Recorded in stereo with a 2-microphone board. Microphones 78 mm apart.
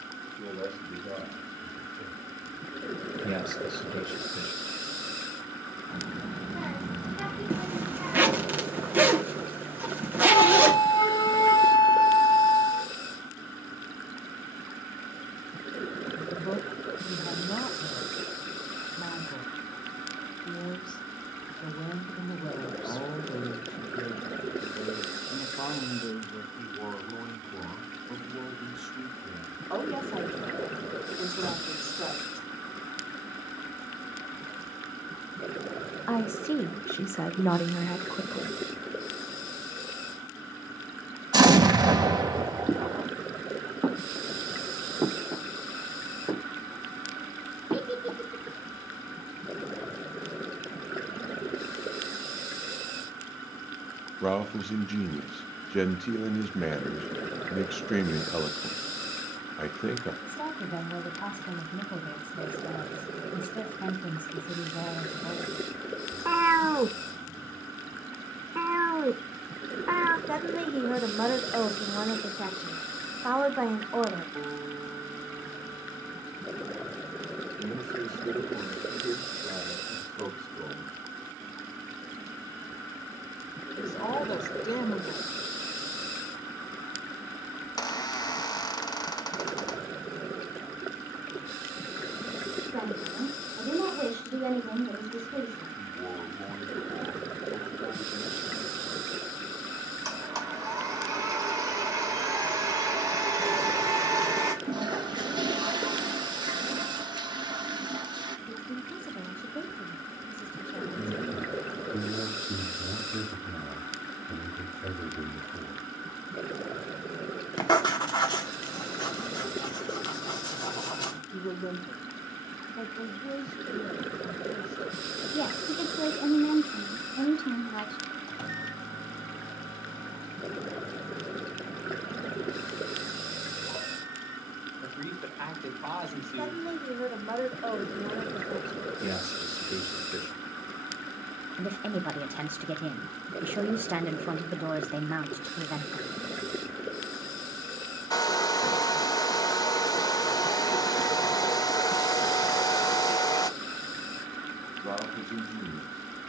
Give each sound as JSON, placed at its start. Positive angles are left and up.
{"t": 0.4, "sound": "a man speaking", "side_deg": -60, "distance_m": 4.5}
{"t": 3.2, "sound": "a man speaking", "side_deg": -85, "distance_m": 5.0}
{"t": 5.9, "sound": "a child speaking", "side_deg": -15, "distance_m": 0.8}
{"t": 7.5, "sound": "a zipper", "side_deg": -25, "distance_m": 0.8}
{"t": 10.3, "sound": "a flute", "side_deg": 70, "distance_m": 1.8}
{"t": 16.2, "sound": "a woman speaking", "side_deg": 70, "distance_m": 0.9}
{"t": 22.9, "sound": "a man speaking", "side_deg": 65, "distance_m": 0.7}
{"t": 26.6, "sound": "a man speaking", "side_deg": -5, "distance_m": 2.5}
{"t": 29.7, "sound": "a woman speaking", "side_deg": -30, "distance_m": 2.0}
{"t": 31.4, "sound": "a door slam", "side_deg": -55, "distance_m": 5.0}
{"t": 36.1, "sound": "a woman speaking", "side_deg": 30, "distance_m": 0.7}
{"t": 41.3, "sound": "an explosion", "side_deg": -60, "distance_m": 0.8}
{"t": 42.7, "sound": "footsteps", "side_deg": -25, "distance_m": 2.5}
{"t": 47.7, "sound": "a giggle", "side_deg": -20, "distance_m": 1.4}
{"t": 54.2, "sound": "a man speaking", "side_deg": 0, "distance_m": 0.6}
{"t": 60.2, "sound": "a woman speaking", "side_deg": 25, "distance_m": 1.8}
{"t": 66.1, "sound": "a cat meowing", "side_deg": -35, "distance_m": 0.5}
{"t": 70.3, "sound": "a woman speaking", "side_deg": -20, "distance_m": 0.9}
{"t": 74.3, "sound": "a guitar", "side_deg": -65, "distance_m": 1.5}
{"t": 77.6, "sound": "a man speaking", "side_deg": -55, "distance_m": 3.0}
{"t": 83.8, "sound": "a woman speaking", "side_deg": 55, "distance_m": 1.3}
{"t": 87.6, "sound": "a squeak", "side_deg": 55, "distance_m": 0.9}
{"t": 92.7, "sound": "a woman speaking", "side_deg": -40, "distance_m": 2.0}
{"t": 95.8, "sound": "a man speaking", "side_deg": -15, "distance_m": 2.0}
{"t": 100.0, "sound": "a blender", "side_deg": -50, "distance_m": 2.5}
{"t": 104.6, "sound": "a toilet flushing", "side_deg": -70, "distance_m": 0.8}
{"t": 108.5, "sound": "a woman speaking", "side_deg": 20, "distance_m": 0.9}
{"t": 111.0, "sound": "a man speaking", "side_deg": -20, "distance_m": 2.5}
{"t": 117.6, "sound": "writing", "side_deg": 65, "distance_m": 1.0}
{"t": 121.3, "sound": "a woman speaking", "side_deg": 70, "distance_m": 0.9}
{"t": 125.3, "sound": "a woman speaking", "side_deg": 80, "distance_m": 1.3}
{"t": 128.3, "sound": "a microwave", "side_deg": 70, "distance_m": 0.8}
{"t": 134.8, "sound": "a man speaking", "side_deg": -45, "distance_m": 2.5}
{"t": 136.4, "sound": "a woman speaking", "side_deg": -75, "distance_m": 1.7}
{"t": 139.0, "sound": "a man speaking", "side_deg": -50, "distance_m": 3.0}
{"t": 141.6, "sound": "a woman speaking", "side_deg": -25, "distance_m": 1.0}
{"t": 148.1, "sound": "a hair dryer", "side_deg": 50, "distance_m": 0.5}
{"t": 154.8, "sound": "a man speaking", "side_deg": -45, "distance_m": 2.5}